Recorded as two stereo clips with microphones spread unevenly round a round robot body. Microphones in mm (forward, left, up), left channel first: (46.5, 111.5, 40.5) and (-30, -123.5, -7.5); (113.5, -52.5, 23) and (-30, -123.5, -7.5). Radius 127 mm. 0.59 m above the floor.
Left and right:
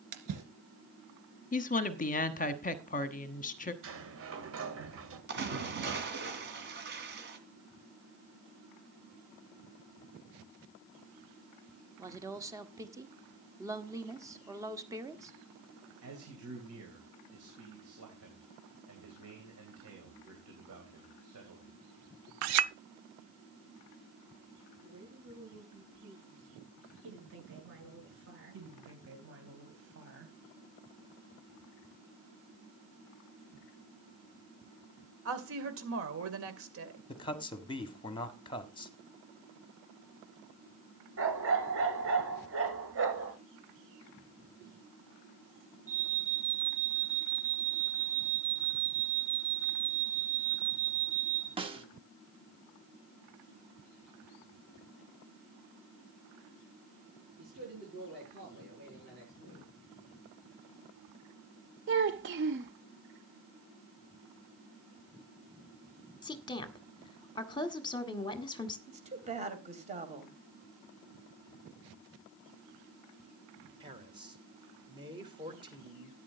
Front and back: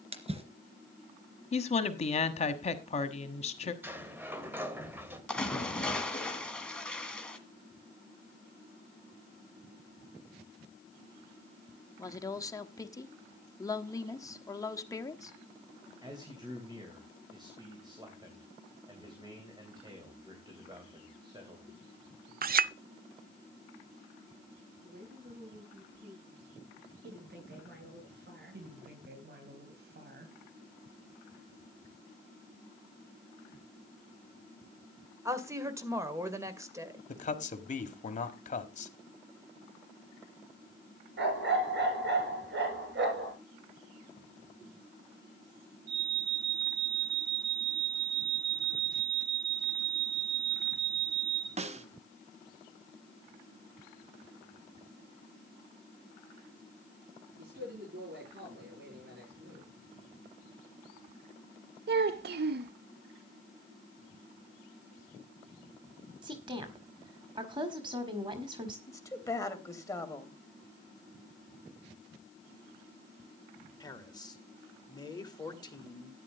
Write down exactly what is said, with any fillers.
He's one of the anti-Peck party in his church. Was it all self-pity, loneliness, or low spirits? As he drew near, his speed slackened, and his mane and tail drifted about him, settling. Very little will be pleased. He didn't think they went a little far. He didn't think they went a little far. I'll see her tomorrow or the next day. The cuts of beef were not cuts. In the doorway calmly, awaiting my next move. Your turn. Sit down. Are clothes absorbing wetness from... It's too bad of Gustavo. Paris, May fourteenth,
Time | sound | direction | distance
0.1 | a splash | 100° right | 2.5 m
1.5 | a woman speaking | 30° left | 1.3 m
3.8 | a sliding door | 80° right | 2 m
5.3 | a splash | 60° right | 2.5 m
12.0 | a woman speaking | 45° right | 1.3 m
16.0 | a man speaking | 95° right | 3.5 m
22.4 | a clink | 130° right | 0.6 m
24.8 | a woman speaking | 130° right | 9 m
27.0 | a woman speaking | 150° right | 9 m
28.5 | a woman speaking | 145° right | 3.5 m
35.2 | a woman speaking | 85° right | 2.5 m
37.1 | a man speaking | 5° right | 1.6 m
41.2 | a dog barking | 150° right | 3 m
45.9 | an alarm | 165° right | 9 m
51.6 | a snare drum | 160° right | 1.3 m
57.4 | a man speaking | 160° right | 9.5 m
61.9 | a child speaking | 150° right | 0.7 m
66.2 | a woman speaking | 150° left | 1.5 m
68.9 | a woman speaking | 45° right | 3 m
73.8 | a man speaking | 45° right | 2.5 m